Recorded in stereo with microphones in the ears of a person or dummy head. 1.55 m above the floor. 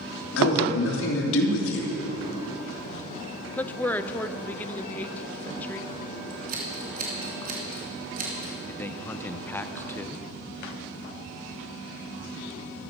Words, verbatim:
I will have nothing to do with you. Such were towards the beginning of the eighteenth century. Did they hunt in packs too?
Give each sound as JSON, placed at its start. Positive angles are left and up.
{"t": 0.4, "sound": "a man speaking", "side_deg": 85, "distance_m": 3.0}
{"t": 3.6, "sound": "a woman speaking", "side_deg": 15, "distance_m": 0.5}
{"t": 6.3, "sound": "scissors", "side_deg": -50, "distance_m": 2.5}
{"t": 8.7, "sound": "a man speaking", "side_deg": 10, "distance_m": 0.7}